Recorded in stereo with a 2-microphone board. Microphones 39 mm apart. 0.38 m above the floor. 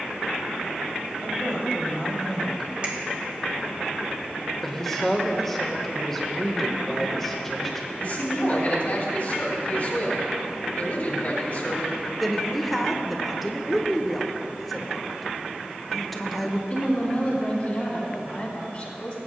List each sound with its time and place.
1.2 s a woman speaking: 15° right (ahead or behind), 2 m
2.8 s a finger snap: 30° right (ahead or behind), 1.7 m
4.6 s a woman speaking: 5° left (ahead or behind), 1.2 m
8.0 s a man speaking: 45° left (ahead or behind), 3 m
12.2 s a woman speaking: centre (ahead or behind), 0.9 m
16.7 s a woman speaking: 30° left (ahead or behind), 3 m